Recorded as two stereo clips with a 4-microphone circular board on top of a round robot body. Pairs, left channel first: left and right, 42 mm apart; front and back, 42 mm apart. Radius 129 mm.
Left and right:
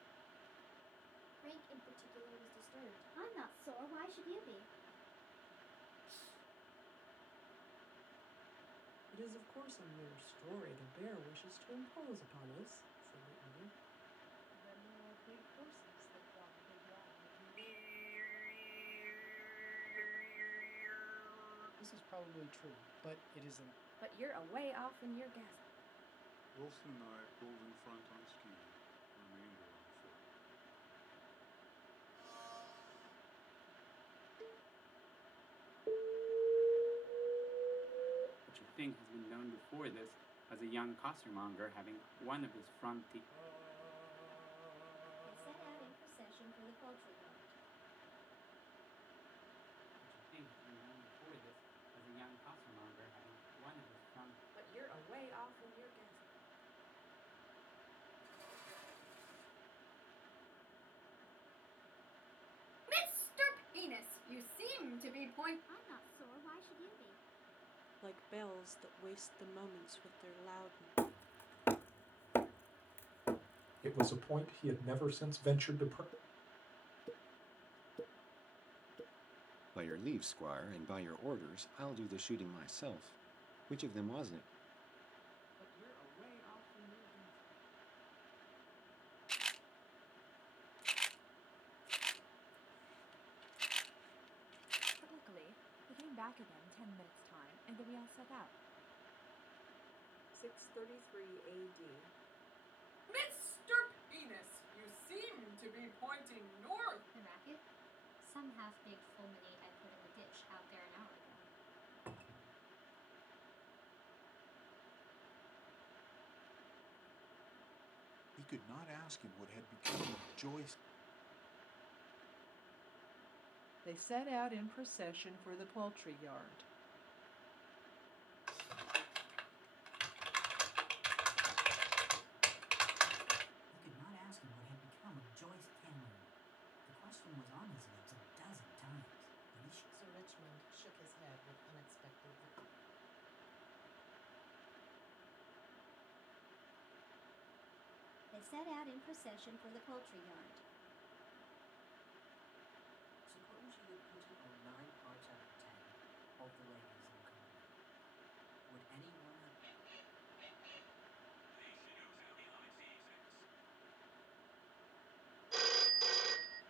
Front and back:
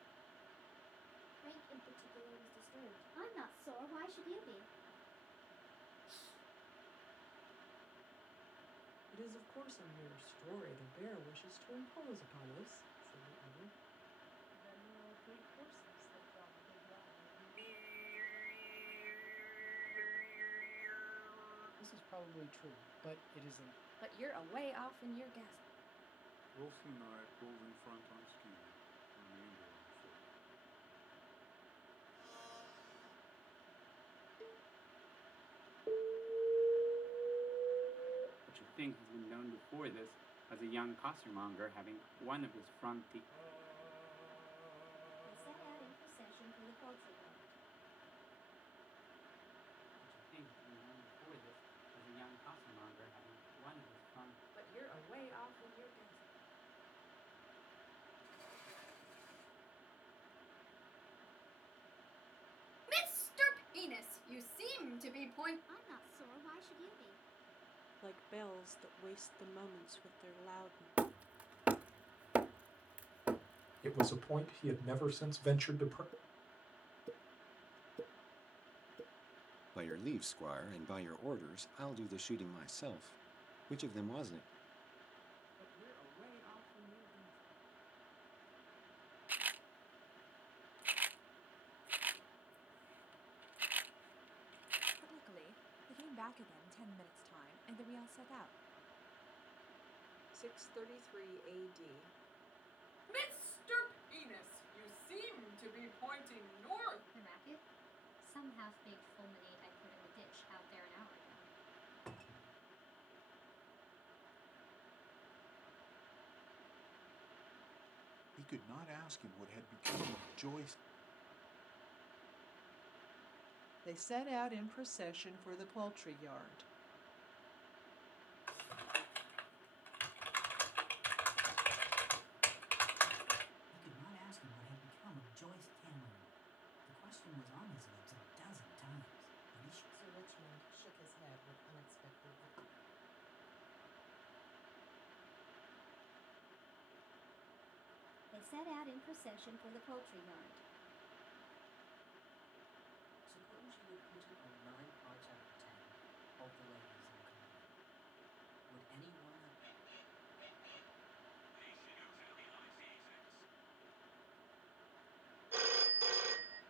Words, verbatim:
Frank in particular was disturbed. I'm not sore. Why should you be? It is of course a mere story the bear wishes to impose upon us, said the other. Then there are great horses that probably drive. This is probably true, but it isn't. But you're away off in your guess. Wilson and I pulled in front on ski, remained on foot. Which I think has been known before this as a young costermonger having one of his front teeth. They set out in procession for the poultry yard. Which I think has been known before this as a young costermonger having one of his front. But you're away off in your guess. Enos, you seem to be point- I'm not sore. Why should you be? Like bells that waste the moments with their loudness. It was a point he had never since ventured to pr- By your leave, Squire, and by your orders, I'll do the shooting myself. Which of them was it? But we're away off the movement. We came back again in ten minutes' time, and then we all set out. six thirty-three A D. Mister Enos, you seem to be pointing north. The racket? Some half-baked fulminate I put in the ditch out there an hour ago. He could not ask him what had become of Joyce. They set out in procession for the poultry yard. He could not ask him what had become of Joyce Cameron. The question was on his lips a dozen times. But he shook. Sir Richmond shook his head with unexpected vigor. They set out in procession for the poultry yard. Suppose you would put it on nine parts out of ten of the ladies in company. Would anyone have...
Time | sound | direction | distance
1.4 | a woman speaking | 60° right | 2.5 m
3.1 | a woman speaking | 90° right | 2 m
6.1 | a hiss | 100° right | 1.6 m
9.1 | a woman speaking | 65° right | 2.5 m
14.5 | a woman speaking | 90° right | 3 m
17.4 | singing | 155° right | 2.5 m
21.8 | a man speaking | 30° left | 1.1 m
24.0 | a woman speaking | 80° right | 1.4 m
26.5 | a man speaking | 165° right | 1.1 m
32.1 | a blender | 80° right | 4.5 m
34.4 | a cowbell | 25° right | 0.6 m
35.9 | an alarm | 85° right | 2.0 m
38.5 | a man speaking | 170° left | 1.5 m
43.3 | singing | 110° right | 2 m
45.2 | a woman speaking | 45° right | 2.5 m
50.0 | a man speaking | 90° right | 3.5 m
54.5 | a woman speaking | 55° right | 2.5 m
58.2 | a sliding door | 70° right | 3 m
62.9 | a shout | 95° right | 1.7 m
65.7 | a woman speaking | 95° left | 1.5 m
68.0 | a woman speaking | 30° left | 0.9 m
71.0 | hammering | 125° left | 0.9 m
73.8 | a man speaking | 90° right | 3.5 m
76.1 | a pop | straight behind | 1.0 m
79.8 | a man speaking | 70° right | 0.8 m
85.6 | a woman speaking | 175° right | 2 m
89.3 | a camera shutter | 160° left | 0.6 m
95.0 | a woman speaking | 80° right | 0.8 m
100.3 | a woman speaking | 110° left | 1.4 m
103.1 | a shout | 60° right | 2 m
107.1 | a woman speaking | 70° right | 4 m
112.1 | a cupboard door | 80° right | 1.0 m
118.4 | a man speaking | 145° left | 0.9 m
119.8 | an explosion | 145° right | 2 m
123.8 | a woman speaking | 115° right | 1.2 m
128.5 | typing on a keyboard | 30° right | 1.4 m
133.7 | a man speaking | 75° right | 4.5 m
139.9 | a woman speaking | 50° right | 3.5 m
142.6 | knocking | 105° right | 3 m
148.3 | a woman speaking | 170° right | 1.5 m
153.3 | a man speaking | 85° right | 4 m
159.6 | a squeak | 40° right | 3.5 m
161.5 | whispering | 75° right | 3.5 m
165.5 | a phone ringing | straight behind | 1.0 m